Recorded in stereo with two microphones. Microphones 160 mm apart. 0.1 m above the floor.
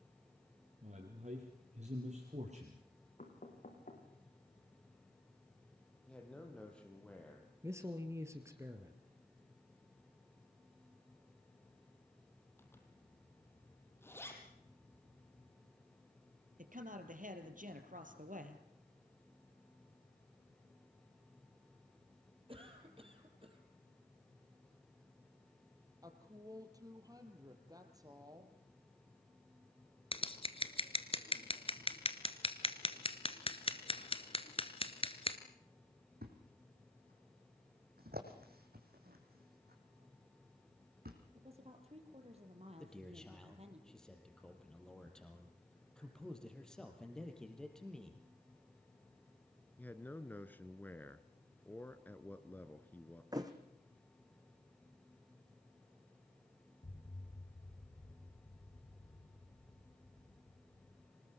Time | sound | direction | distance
0.8 | a man speaking | 45° right (ahead or behind) | 3 m
3.2 | knocking | 55° left (ahead or behind) | 4 m
6.1 | a man speaking | 5° left (ahead or behind) | 4.5 m
7.6 | a man speaking | 15° right (ahead or behind) | 2.5 m
12.6 | a zipper | 15° left (ahead or behind) | 3.5 m
16.6 | a man speaking | 60° right (ahead or behind) | 2.5 m
22.5 | a cough | 35° right (ahead or behind) | 4 m
26.0 | a woman speaking | 25° right (ahead or behind) | 3 m
30.1 | scissors | 35° left (ahead or behind) | 1.2 m
36.2 | a thud | 75° right (ahead or behind) | 3 m
41.4 | a woman speaking | 40° right (ahead or behind) | 3 m
42.8 | a man speaking | 5° left (ahead or behind) | 3.5 m
49.8 | a man speaking | 10° left (ahead or behind) | 1.2 m
53.3 | a thud | 25° right (ahead or behind) | 2.0 m
56.8 | an explosion | 60° left (ahead or behind) | 3 m